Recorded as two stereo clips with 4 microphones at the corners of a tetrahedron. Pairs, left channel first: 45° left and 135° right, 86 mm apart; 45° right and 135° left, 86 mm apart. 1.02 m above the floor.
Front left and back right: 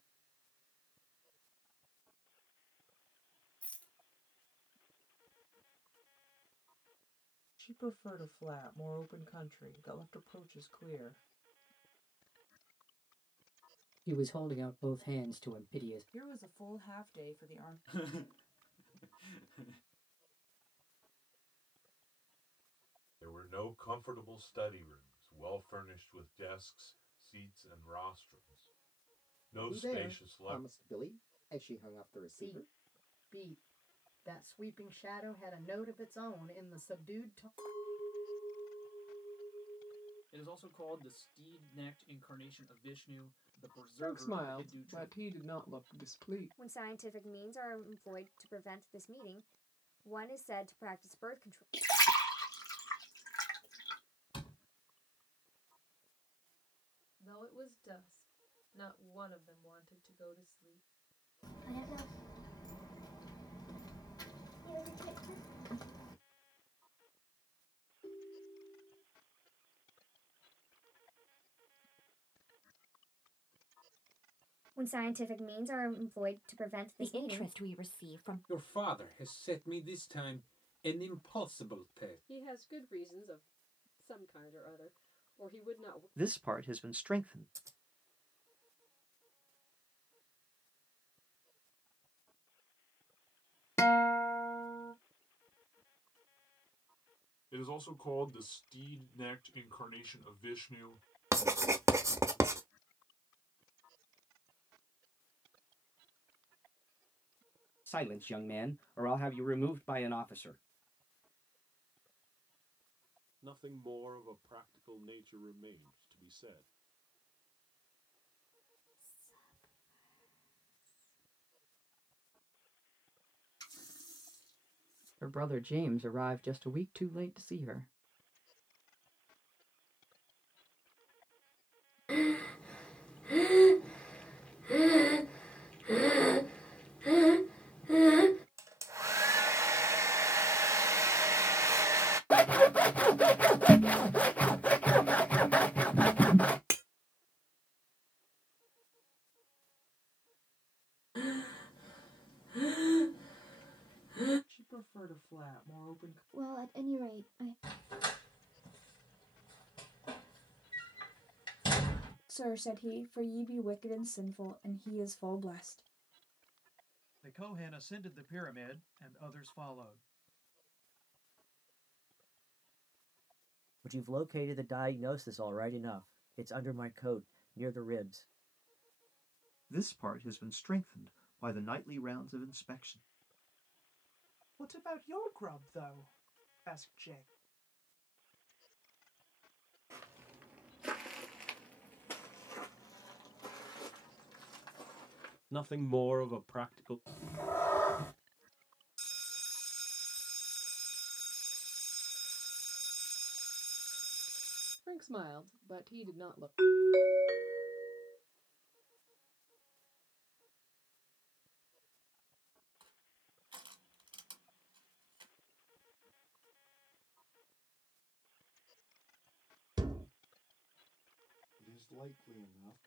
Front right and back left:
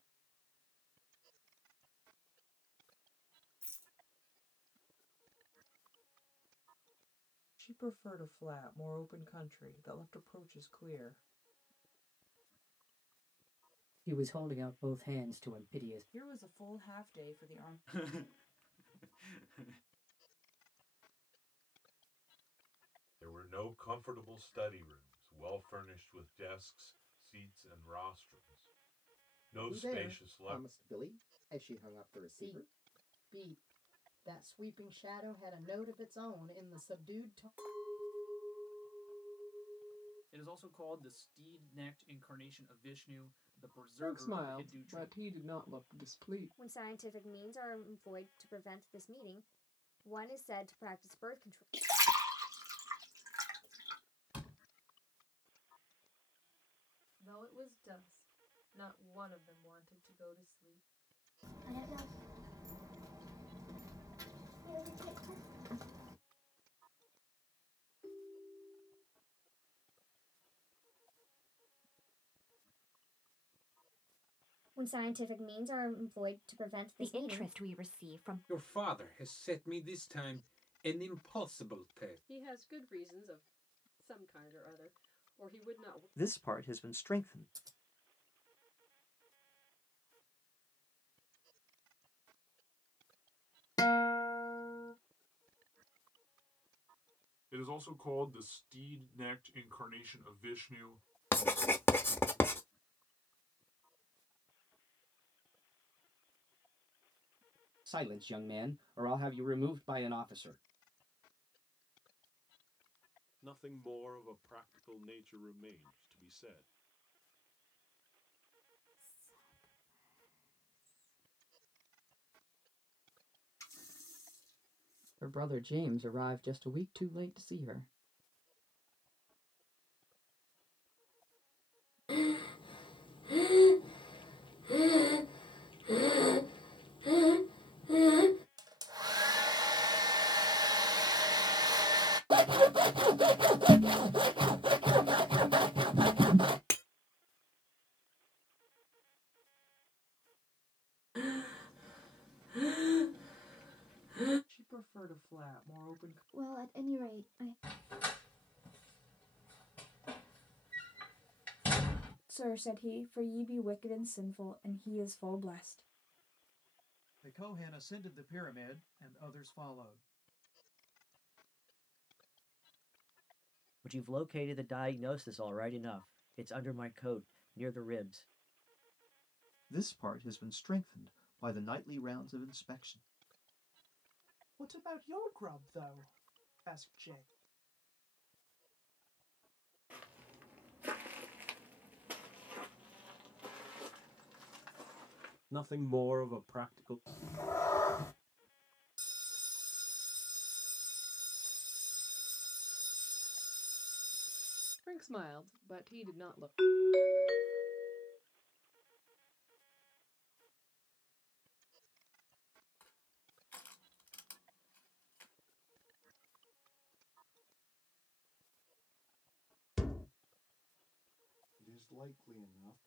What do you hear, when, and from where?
3.6 s a rattle: 105° left, 0.6 m
7.6 s a woman speaking: 10° left, 1.5 m
14.1 s a man speaking: 80° left, 1.2 m
16.1 s a woman speaking: 5° left, 1.5 m
17.9 s laughter: 35° left, 1.2 m
23.2 s a man speaking: 60° left, 2.5 m
29.6 s a man speaking: 85° left, 1.2 m
32.4 s a woman speaking: 115° left, 1.5 m
37.6 s a clink: 65° left, 2 m
40.3 s a man speaking: 50° left, 1.5 m
44.0 s a woman speaking: 90° left, 1.4 m
46.6 s a woman speaking: 5° right, 0.7 m
51.7 s a splash: 85° left, 1.2 m
54.3 s a door slam: 60° left, 3 m
57.2 s a woman speaking: 65° left, 2.5 m
61.4 s a child speaking: 85° left, 1.2 m
68.0 s a ringtone: 30° left, 2 m
74.8 s a woman speaking: 160° left, 1.0 m
77.0 s a woman speaking: 55° left, 1.0 m
78.5 s a man speaking: 35° left, 1.6 m
82.3 s a woman speaking: 55° left, 2 m
86.2 s a man speaking: 70° right, 0.6 m
87.5 s scissors: 170° left, 0.7 m
93.8 s a guitar: 10° right, 0.7 m
97.5 s a man speaking: 60° left, 2.5 m
101.3 s writing: 100° right, 0.8 m
107.9 s a man speaking: 110° left, 0.9 m
113.4 s a man speaking: 140° right, 0.8 m
119.0 s whispering: 75° left, 2 m
123.6 s a running tap: 10° left, 1.8 m
125.2 s a man speaking: 150° left, 1.1 m
132.1 s breathing: 30° right, 0.6 m
138.6 s a hair dryer: 170° left, 0.5 m
142.3 s scissors: 120° left, 0.5 m
146.7 s breaking glass: 95° right, 0.7 m
151.2 s breathing: 50° left, 1.6 m
154.5 s a woman speaking: 30° left, 1.7 m
156.3 s a woman speaking: 175° right, 0.7 m
157.6 s a dog barking: 25° left, 2 m
162.3 s a woman speaking: 20° left, 1.0 m
167.2 s a man speaking: 30° right, 1.0 m
173.8 s a man speaking: 150° right, 0.5 m
179.7 s a man speaking: 15° right, 1.2 m
184.6 s a woman speaking: 100° left, 1.5 m
189.9 s footsteps: 165° right, 1.2 m; by 195.4 s 55° left, 2.5 m
195.5 s a man speaking: 120° left, 0.6 m
197.1 s a cat meowing: straight ahead, 0.6 m
199.0 s a bell: 125° left, 0.6 m
204.9 s a woman speaking: 145° right, 0.7 m
206.6 s a doorbell: 140° right, 0.8 m
212.8 s crushing: 115° right, 1.1 m
219.8 s a thud: 135° right, 0.7 m
221.6 s a man speaking: 25° left, 1.5 m